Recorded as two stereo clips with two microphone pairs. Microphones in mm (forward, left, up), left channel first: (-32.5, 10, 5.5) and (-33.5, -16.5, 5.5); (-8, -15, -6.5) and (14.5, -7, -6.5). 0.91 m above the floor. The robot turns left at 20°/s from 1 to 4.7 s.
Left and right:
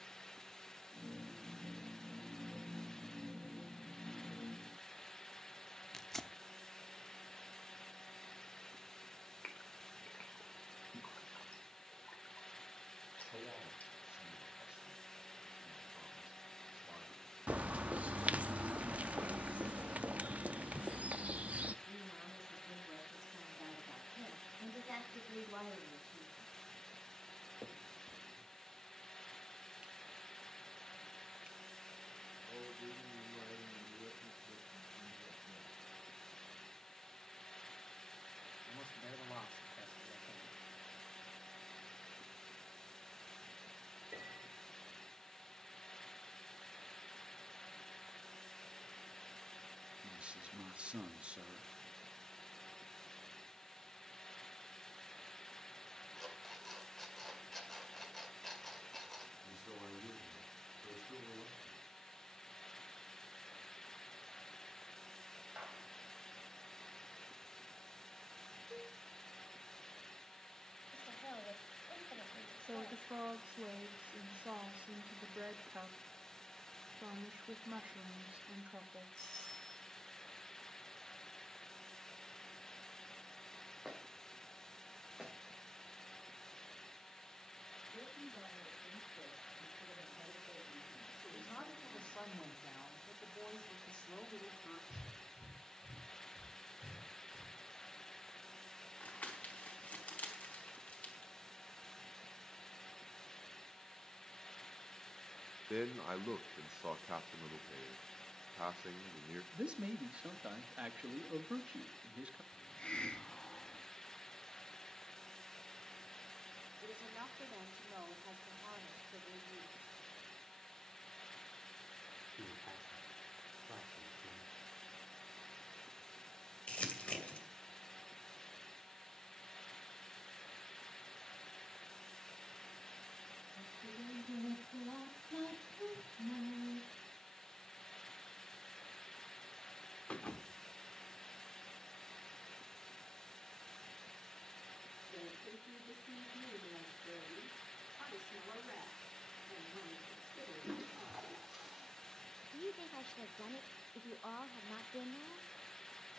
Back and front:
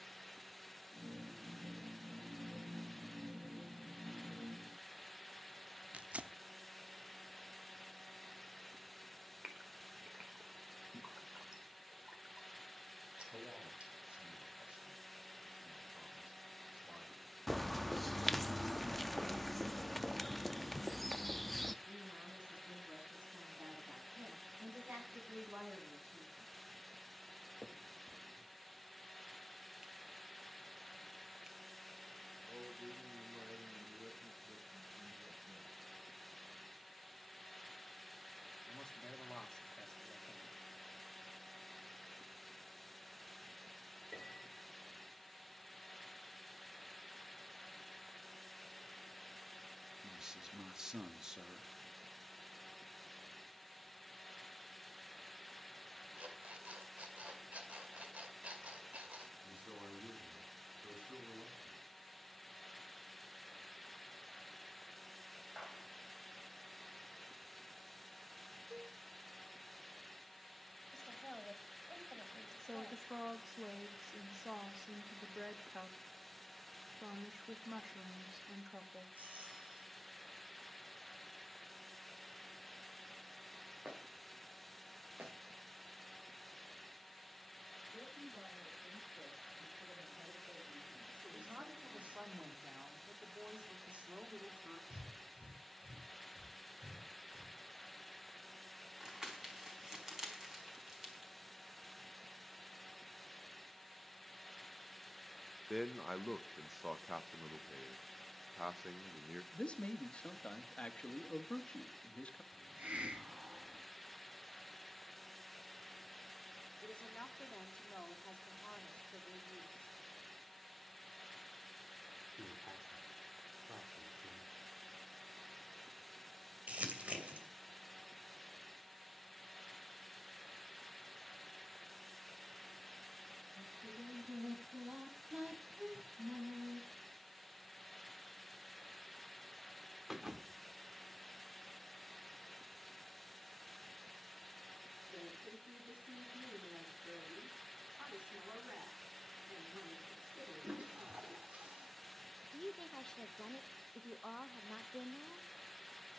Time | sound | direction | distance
5.9 | tearing paper | 20° left | 0.6 m
9.4 | a gasp | 65° left | 3 m
13.3 | a man speaking | 30° right | 5 m
17.5 | a bird | 75° right | 0.5 m
21.9 | a woman speaking | 10° left | 9.5 m
27.6 | a finger snap | 45° right | 1.3 m
32.4 | a man speaking | 35° left | 9 m
38.7 | a man speaking | 130° left | 1.7 m
44.1 | a piano | 75° right | 4 m
50.0 | a man speaking | 45° right | 1.3 m
56.1 | an alarm clock | 10° left | 2.5 m
59.4 | a man speaking | 15° right | 7 m
65.5 | a gunshot | 50° right | 4 m
68.7 | a cowbell | 20° right | 3.5 m
70.9 | a woman speaking | 115° left | 4.5 m
72.7 | a woman speaking | 60° right | 1.5 m
79.2 | a doorbell | 35° left | 7 m
83.8 | footsteps | straight ahead | 5.5 m
87.9 | a woman speaking | 5° right | 9 m
91.2 | a woman speaking | 45° left | 2.5 m
94.9 | breathing | 25° right | 6.5 m
99.0 | crumpling | 95° left | 4 m
105.7 | a man speaking | 55° right | 0.8 m
109.5 | a man speaking | 130° right | 1.4 m
112.5 | a hiss | 45° left | 2 m
116.8 | a woman speaking | 125° right | 1.4 m
122.3 | a man speaking | 20° right | 2 m
126.7 | crumpling | 50° left | 3 m
133.6 | singing | 55° left | 8 m
140.1 | a thud | 95° left | 0.6 m
145.1 | a woman speaking | 5° right | 9 m
150.6 | a toilet flushing | 5° right | 3 m
152.5 | a woman speaking | 135° left | 0.8 m